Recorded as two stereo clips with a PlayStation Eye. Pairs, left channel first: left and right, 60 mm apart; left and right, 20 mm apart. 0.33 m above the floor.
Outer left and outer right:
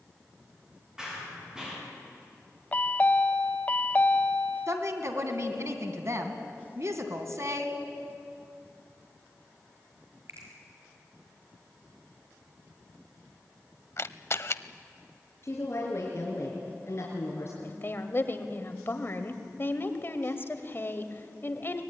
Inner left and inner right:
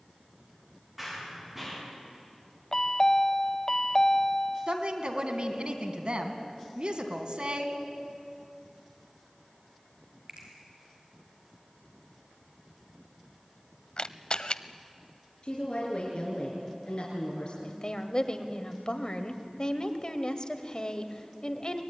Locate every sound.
1.0 s running footsteps: 10° right (ahead or behind), 7.5 m
2.7 s a chime: 30° left (ahead or behind), 0.9 m
4.7 s a woman speaking: 55° right (ahead or behind), 2.5 m
10.3 s a finger snap: 50° right (ahead or behind), 5.5 m
14.0 s a camera shutter: 50° left (ahead or behind), 0.6 m
15.4 s a woman speaking: 45° left (ahead or behind), 4.5 m
17.6 s a woman speaking: 40° left (ahead or behind), 1.6 m